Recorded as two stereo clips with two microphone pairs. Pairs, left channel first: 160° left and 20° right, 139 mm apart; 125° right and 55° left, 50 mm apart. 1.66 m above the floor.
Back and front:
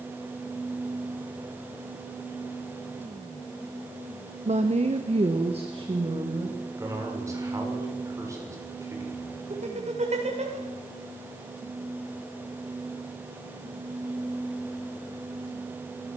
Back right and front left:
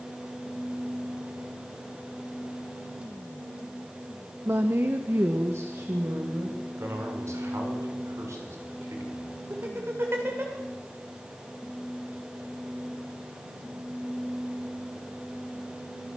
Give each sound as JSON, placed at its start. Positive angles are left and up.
{"t": 4.5, "sound": "a woman speaking", "azimuth_deg": 15, "distance_m": 1.3}
{"t": 6.8, "sound": "a man speaking", "azimuth_deg": 50, "distance_m": 7.0}
{"t": 9.5, "sound": "laughter", "azimuth_deg": 15, "distance_m": 7.5}